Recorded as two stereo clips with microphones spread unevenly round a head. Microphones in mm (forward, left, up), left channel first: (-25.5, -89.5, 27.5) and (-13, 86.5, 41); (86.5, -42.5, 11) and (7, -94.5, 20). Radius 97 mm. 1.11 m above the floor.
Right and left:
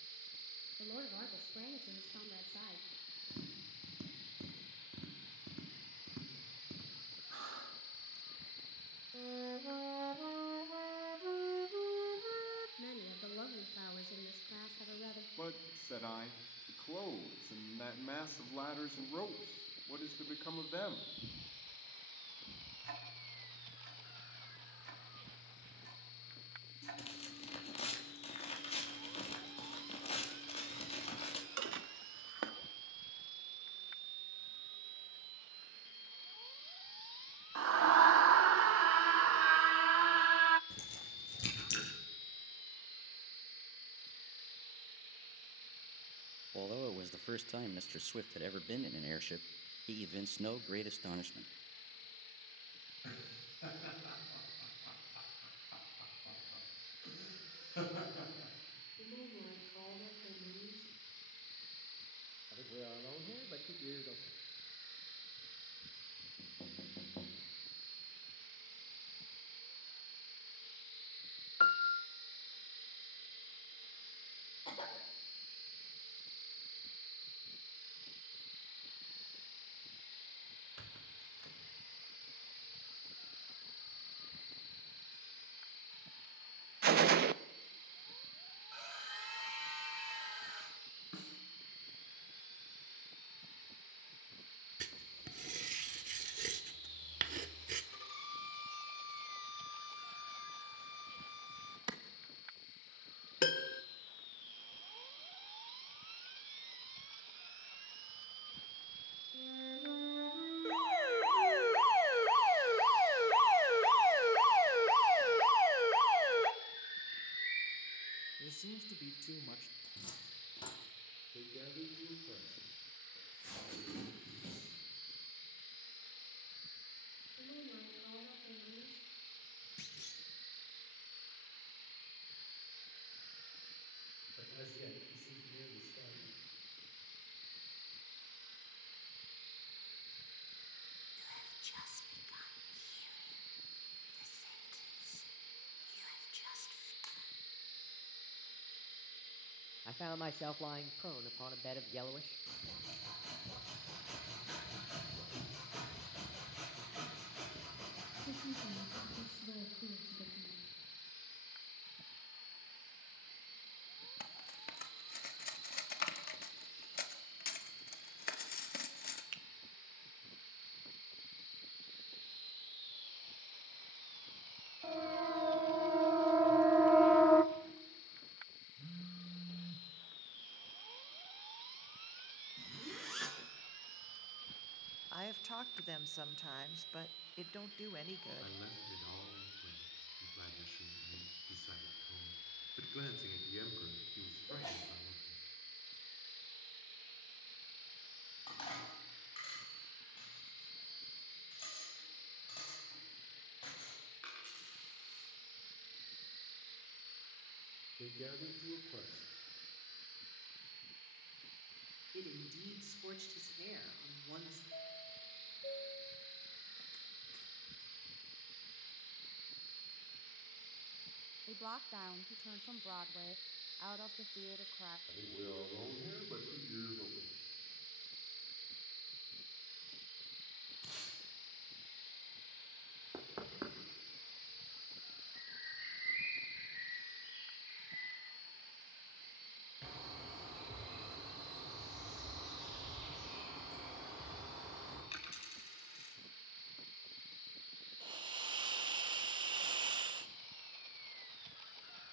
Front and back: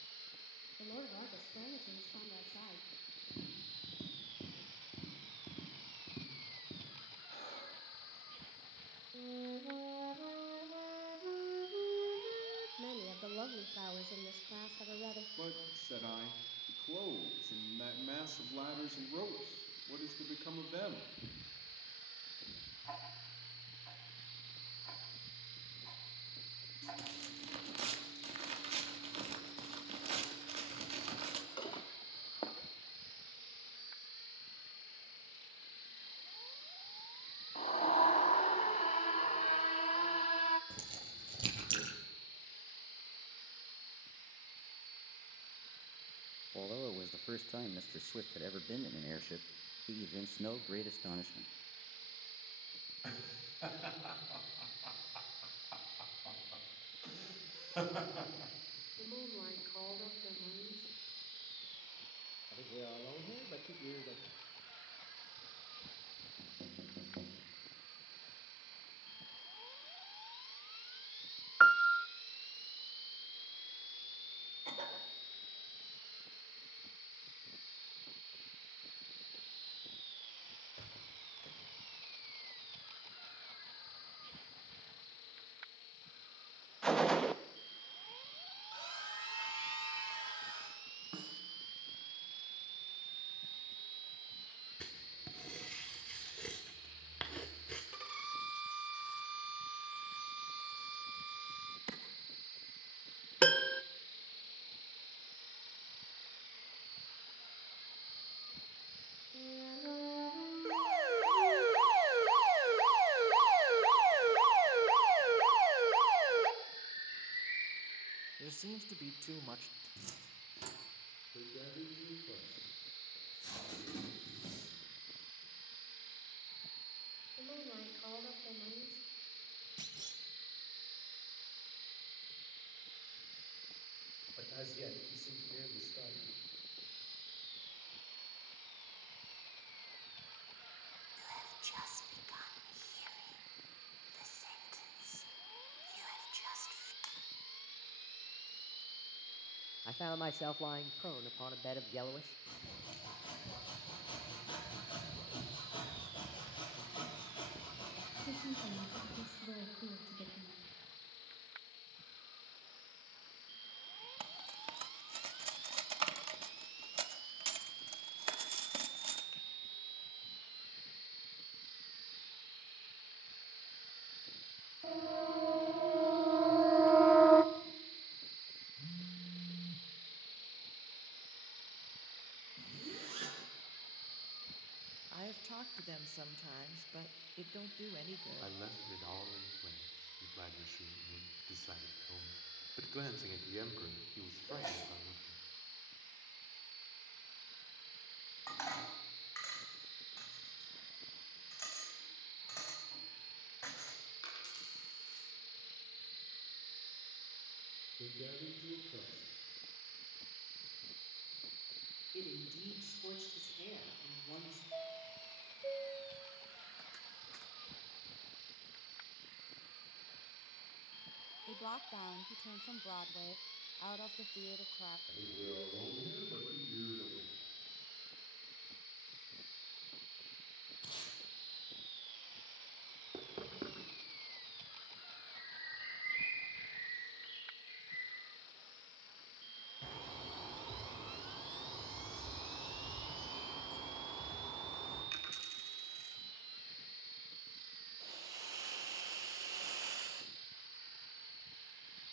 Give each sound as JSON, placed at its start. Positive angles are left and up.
{"t": 0.8, "sound": "a woman speaking", "azimuth_deg": 40, "distance_m": 1.9}
{"t": 3.3, "sound": "tapping", "azimuth_deg": 85, "distance_m": 2.5}
{"t": 7.3, "sound": "breathing", "azimuth_deg": 85, "distance_m": 1.7}
{"t": 9.1, "sound": "a flute", "azimuth_deg": 155, "distance_m": 0.8}
{"t": 12.8, "sound": "a woman speaking", "azimuth_deg": -115, "distance_m": 1.2}
{"t": 15.4, "sound": "a man speaking", "azimuth_deg": -170, "distance_m": 2.5}
{"t": 21.2, "sound": "breathing", "azimuth_deg": 105, "distance_m": 0.9}
{"t": 22.8, "sound": "ticking", "azimuth_deg": 115, "distance_m": 4.0}
{"t": 26.8, "sound": "tearing paper", "azimuth_deg": -150, "distance_m": 3.0}
{"t": 31.6, "sound": "dishes clattering", "azimuth_deg": 100, "distance_m": 1.0}
{"t": 37.5, "sound": "a scream", "azimuth_deg": 80, "distance_m": 0.5}
{"t": 40.7, "sound": "a crack", "azimuth_deg": -120, "distance_m": 5.5}
{"t": 46.5, "sound": "a man speaking", "azimuth_deg": 140, "distance_m": 0.7}
{"t": 53.0, "sound": "laughter", "azimuth_deg": -55, "distance_m": 8.0}
{"t": 59.0, "sound": "a woman speaking", "azimuth_deg": -35, "distance_m": 4.5}
{"t": 62.5, "sound": "a man speaking", "azimuth_deg": -5, "distance_m": 1.9}
{"t": 66.4, "sound": "knocking", "azimuth_deg": -160, "distance_m": 1.8}
{"t": 71.6, "sound": "a piano", "azimuth_deg": -45, "distance_m": 0.6}
{"t": 74.7, "sound": "a cough", "azimuth_deg": -155, "distance_m": 4.5}
{"t": 80.8, "sound": "a squeak", "azimuth_deg": 70, "distance_m": 3.0}
{"t": 86.8, "sound": "a gunshot", "azimuth_deg": 120, "distance_m": 0.7}
{"t": 88.7, "sound": "a scream", "azimuth_deg": -5, "distance_m": 8.5}
{"t": 91.1, "sound": "a snare drum", "azimuth_deg": -120, "distance_m": 2.5}
{"t": 94.8, "sound": "writing", "azimuth_deg": 120, "distance_m": 1.1}
{"t": 97.9, "sound": "a violin", "azimuth_deg": -70, "distance_m": 2.5}
{"t": 101.9, "sound": "a clap", "azimuth_deg": 150, "distance_m": 1.3}
{"t": 103.4, "sound": "a piano", "azimuth_deg": -45, "distance_m": 0.8}
{"t": 109.3, "sound": "a flute", "azimuth_deg": 115, "distance_m": 4.0}
{"t": 110.7, "sound": "an alarm", "azimuth_deg": -140, "distance_m": 1.2}
{"t": 116.6, "sound": "a bird", "azimuth_deg": 25, "distance_m": 7.5}
{"t": 118.4, "sound": "a man speaking", "azimuth_deg": -80, "distance_m": 1.1}
{"t": 119.8, "sound": "a cupboard door", "azimuth_deg": -160, "distance_m": 1.9}
{"t": 121.3, "sound": "a man speaking", "azimuth_deg": 10, "distance_m": 3.5}
{"t": 123.2, "sound": "tape being pulled", "azimuth_deg": -10, "distance_m": 10.0}
{"t": 127.4, "sound": "a woman speaking", "azimuth_deg": -60, "distance_m": 5.0}
{"t": 129.8, "sound": "a clunk", "azimuth_deg": -105, "distance_m": 1.5}
{"t": 134.4, "sound": "a man speaking", "azimuth_deg": -55, "distance_m": 6.0}
{"t": 141.2, "sound": "whispering", "azimuth_deg": -80, "distance_m": 0.8}
{"t": 147.0, "sound": "a ringtone", "azimuth_deg": -20, "distance_m": 3.5}
{"t": 149.8, "sound": "a man speaking", "azimuth_deg": -15, "distance_m": 0.8}
{"t": 152.5, "sound": "sawing", "azimuth_deg": 0, "distance_m": 6.0}
{"t": 158.3, "sound": "a woman speaking", "azimuth_deg": -25, "distance_m": 2.5}
{"t": 164.2, "sound": "cutlery clinking", "azimuth_deg": -130, "distance_m": 1.5}
{"t": 169.3, "sound": "a finger snap", "azimuth_deg": 110, "distance_m": 1.2}
{"t": 174.8, "sound": "a siren", "azimuth_deg": 160, "distance_m": 3.5}
{"t": 178.8, "sound": "a phone buzzing", "azimuth_deg": 0, "distance_m": 0.9}
{"t": 182.6, "sound": "a zipper", "azimuth_deg": 180, "distance_m": 3.0}
{"t": 185.1, "sound": "a woman speaking", "azimuth_deg": 180, "distance_m": 1.0}
{"t": 188.4, "sound": "a man speaking", "azimuth_deg": -100, "distance_m": 3.5}
{"t": 194.5, "sound": "a sneeze", "azimuth_deg": -20, "distance_m": 8.5}
{"t": 198.5, "sound": "dishes clattering", "azimuth_deg": -30, "distance_m": 5.5}
{"t": 204.2, "sound": "a dropped coin", "azimuth_deg": -10, "distance_m": 7.5}
{"t": 208.0, "sound": "a man speaking", "azimuth_deg": 175, "distance_m": 4.0}
{"t": 212.1, "sound": "a woman speaking", "azimuth_deg": 50, "distance_m": 3.0}
{"t": 214.7, "sound": "a chime", "azimuth_deg": -50, "distance_m": 1.1}
{"t": 221.5, "sound": "a woman speaking", "azimuth_deg": 10, "distance_m": 0.6}
{"t": 225.1, "sound": "a man speaking", "azimuth_deg": 155, "distance_m": 4.5}
{"t": 230.8, "sound": "tape being pulled", "azimuth_deg": 0, "distance_m": 5.5}
{"t": 233.1, "sound": "knocking", "azimuth_deg": 160, "distance_m": 3.0}
{"t": 235.3, "sound": "a bird", "azimuth_deg": 5, "distance_m": 10.0}
{"t": 239.8, "sound": "a bird", "azimuth_deg": 0, "distance_m": 9.5}
{"t": 245.1, "sound": "a dropped coin", "azimuth_deg": -150, "distance_m": 8.0}
{"t": 248.0, "sound": "a hiss", "azimuth_deg": 150, "distance_m": 1.0}